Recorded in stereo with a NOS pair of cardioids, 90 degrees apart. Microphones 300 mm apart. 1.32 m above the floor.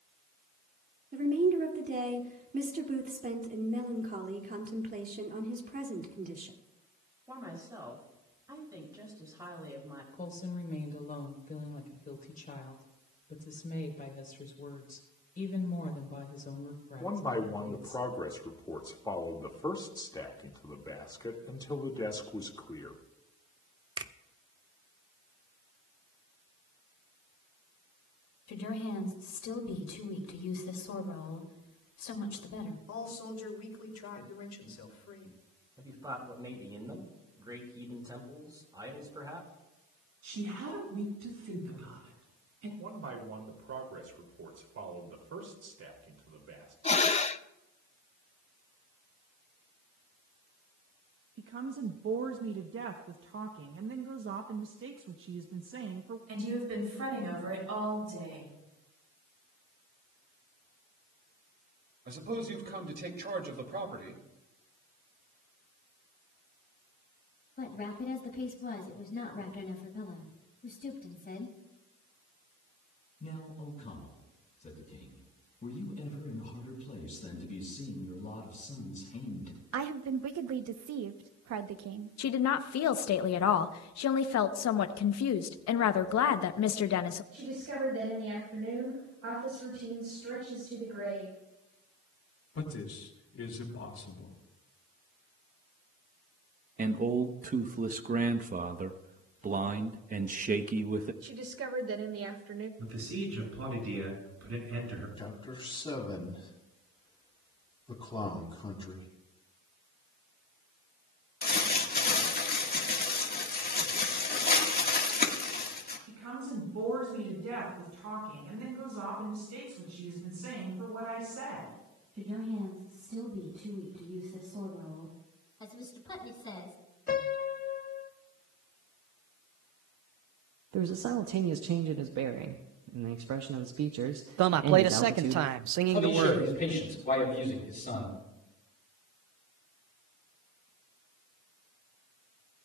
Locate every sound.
1.1 s a woman speaking: 30° right, 2.5 m
7.3 s a woman speaking: 10° right, 8 m
10.1 s a woman speaking: 25° left, 4 m
17.0 s a man speaking: 15° left, 2 m
24.0 s a finger snap: 15° right, 0.6 m
28.5 s a woman speaking: 65° left, 3 m
32.9 s a man speaking: 65° left, 3 m
35.8 s a man speaking: 10° right, 5.5 m
40.2 s a woman speaking: 60° right, 7.5 m
42.8 s a man speaking: 55° right, 3 m
46.9 s breathing: 25° left, 0.5 m
51.4 s a woman speaking: 45° right, 1.1 m
56.3 s a woman speaking: 60° right, 8.5 m
62.1 s a man speaking: 30° right, 2.5 m
67.6 s a woman speaking: 30° left, 6 m
73.2 s a man speaking: 25° left, 6 m
79.7 s a woman speaking: 60° right, 1.0 m
82.2 s a woman speaking: 60° left, 1.0 m
87.3 s a woman speaking: 60° right, 5 m
92.5 s a man speaking: 50° left, 3.5 m
96.8 s a man speaking: 25° right, 1.1 m
101.2 s a woman speaking: 50° right, 1.9 m
102.8 s a man speaking: 55° right, 7 m
105.2 s a man speaking: 15° left, 4 m
111.4 s crumpling: 30° left, 1.9 m
116.1 s a woman speaking: 60° right, 5.5 m
122.1 s a woman speaking: 25° right, 6.5 m
125.6 s a woman speaking: 15° left, 6 m
127.1 s a piano: 30° left, 0.5 m
130.7 s a man speaking: 65° right, 0.8 m
134.4 s a man speaking: 70° right, 0.6 m
135.9 s a man speaking: 25° left, 8.5 m